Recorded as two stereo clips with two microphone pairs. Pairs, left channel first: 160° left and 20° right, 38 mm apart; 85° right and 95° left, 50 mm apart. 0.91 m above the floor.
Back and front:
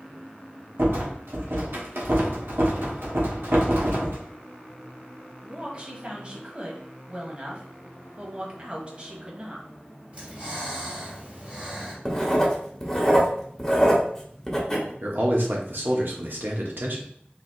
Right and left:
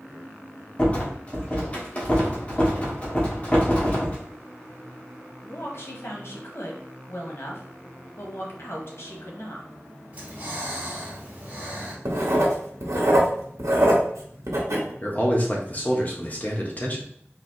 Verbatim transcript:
Walk she found she could, well enough, but walk out she could not. You're always like the soldiers when they stand at attention.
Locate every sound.
0.8 s a rattle: 25° right, 1.2 m
5.4 s a woman speaking: 75° right, 1.1 m
10.1 s breathing: 30° left, 1.7 m
12.1 s writing: 80° left, 1.1 m
15.0 s a man speaking: 35° right, 0.9 m